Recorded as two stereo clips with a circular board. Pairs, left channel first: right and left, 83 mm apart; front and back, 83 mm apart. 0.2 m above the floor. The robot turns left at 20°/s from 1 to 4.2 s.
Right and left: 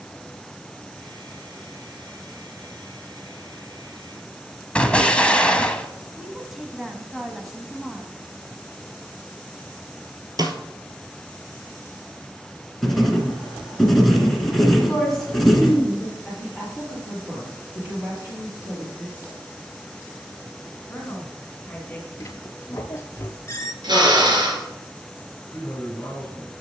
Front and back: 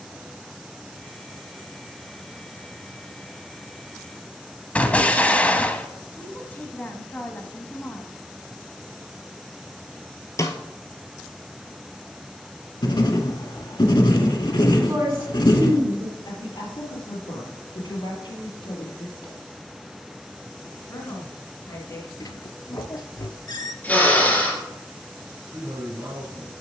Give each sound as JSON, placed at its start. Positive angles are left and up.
{"t": 4.8, "sound": "an explosion", "azimuth_deg": -40, "distance_m": 0.6}
{"t": 6.2, "sound": "a woman speaking", "azimuth_deg": 10, "distance_m": 1.0}
{"t": 10.4, "sound": "a snare drum", "azimuth_deg": 50, "distance_m": 0.9}
{"t": 12.8, "sound": "writing", "azimuth_deg": 0, "distance_m": 1.2}
{"t": 14.8, "sound": "a woman speaking", "azimuth_deg": -170, "distance_m": 1.9}
{"t": 16.2, "sound": "a woman speaking", "azimuth_deg": 20, "distance_m": 3.5}
{"t": 20.9, "sound": "a woman speaking", "azimuth_deg": -25, "distance_m": 1.5}
{"t": 22.2, "sound": "a squeak", "azimuth_deg": -35, "distance_m": 0.6}
{"t": 23.8, "sound": "a drill", "azimuth_deg": 70, "distance_m": 2.0}
{"t": 25.5, "sound": "a man speaking", "azimuth_deg": -150, "distance_m": 1.7}